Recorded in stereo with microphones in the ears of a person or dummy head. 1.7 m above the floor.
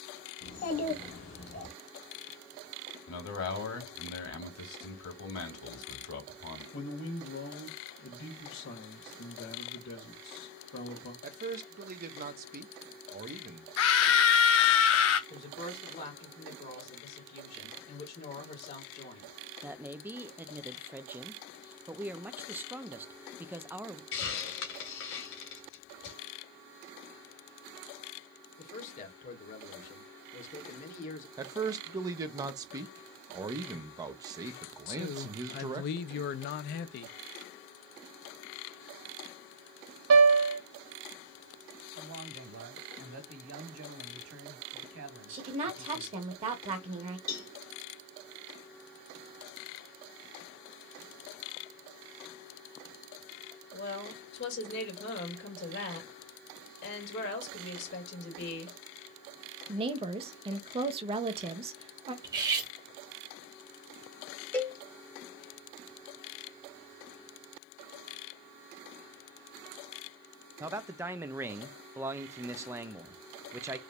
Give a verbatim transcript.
I do. Another hour, and their amethyst and purple mantles would drop upon them. When the wind lulled, a deeper silence than that of the deserts fell upon. At first, Billy did not speak, or even. There was a burst of laughter from the girls at this effusion, in which Nora herself joined. That may be, admitted Fred Jim, but we are much the strongest, because our... The first step toward the revolution was taken many years ago. At first, Billy did not speak, or even vouchsafe a glance so, in his direction. I believe you are not happy. So long, Dunbar, and let the young gentleman return to the cavern. She could not touch them without blackening her. Well, 'twas his native home, come to that. And where else could we expect him to be? Neighbors and close relatives are... Now about the diamond ring belonging to Miss Langmore, which I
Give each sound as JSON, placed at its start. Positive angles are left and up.
{"t": 0.4, "sound": "a child speaking", "side_deg": 45, "distance_m": 1.6}
{"t": 3.1, "sound": "a man speaking", "side_deg": 80, "distance_m": 2.5}
{"t": 6.7, "sound": "a man speaking", "side_deg": 60, "distance_m": 2.5}
{"t": 11.2, "sound": "a man speaking", "side_deg": -50, "distance_m": 1.2}
{"t": 13.8, "sound": "a scream", "side_deg": 65, "distance_m": 0.9}
{"t": 15.3, "sound": "a woman speaking", "side_deg": 40, "distance_m": 2.5}
{"t": 19.6, "sound": "a woman speaking", "side_deg": -15, "distance_m": 0.7}
{"t": 24.1, "sound": "a hiss", "side_deg": 60, "distance_m": 2.5}
{"t": 28.6, "sound": "a man speaking", "side_deg": 40, "distance_m": 1.5}
{"t": 31.4, "sound": "a man speaking", "side_deg": -20, "distance_m": 0.6}
{"t": 34.9, "sound": "a man speaking", "side_deg": 55, "distance_m": 0.6}
{"t": 40.1, "sound": "a piano", "side_deg": -65, "distance_m": 1.0}
{"t": 42.0, "sound": "a man speaking", "side_deg": -65, "distance_m": 1.9}
{"t": 45.3, "sound": "a woman speaking", "side_deg": -30, "distance_m": 0.9}
{"t": 47.3, "sound": "a cowbell", "side_deg": 20, "distance_m": 1.8}
{"t": 53.7, "sound": "a woman speaking", "side_deg": 55, "distance_m": 2.5}
{"t": 59.7, "sound": "a woman speaking", "side_deg": -30, "distance_m": 0.8}
{"t": 62.2, "sound": "cutlery clinking", "side_deg": -20, "distance_m": 1.0}
{"t": 64.5, "sound": "a cowbell", "side_deg": 10, "distance_m": 1.1}
{"t": 70.6, "sound": "a man speaking", "side_deg": -20, "distance_m": 0.6}